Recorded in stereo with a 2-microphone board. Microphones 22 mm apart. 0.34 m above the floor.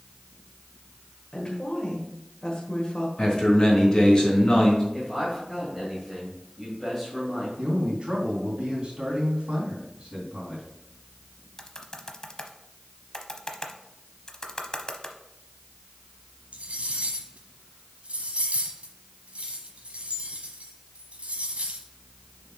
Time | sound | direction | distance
1.3 | a woman speaking | 25° left (ahead or behind) | 1.5 m
3.2 | a man speaking | 25° left (ahead or behind) | 3.5 m
4.9 | a man speaking | 10° left (ahead or behind) | 2 m
7.6 | a man speaking | 35° right (ahead or behind) | 3.5 m
11.6 | typing on a keyboard | 30° left (ahead or behind) | 0.8 m
16.5 | cutlery clinking | 65° right (ahead or behind) | 1.2 m